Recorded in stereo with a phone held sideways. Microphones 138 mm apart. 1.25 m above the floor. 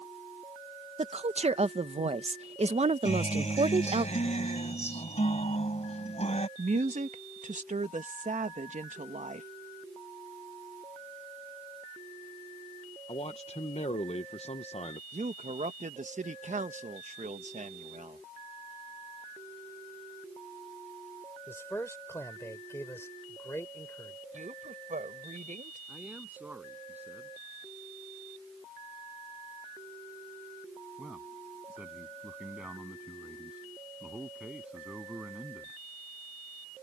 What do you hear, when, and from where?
1.0 s a woman speaking: 50° right (ahead or behind)
3.0 s a guitar: 55° left (ahead or behind)
6.6 s a woman speaking: 65° right (ahead or behind)
13.1 s a man speaking: 55° left (ahead or behind)
15.1 s a man speaking: 65° right (ahead or behind)
21.5 s a man speaking: 20° left (ahead or behind)
24.3 s a woman speaking: 70° right (ahead or behind)
25.9 s a man speaking: 10° right (ahead or behind)
31.0 s a man speaking: 10° right (ahead or behind)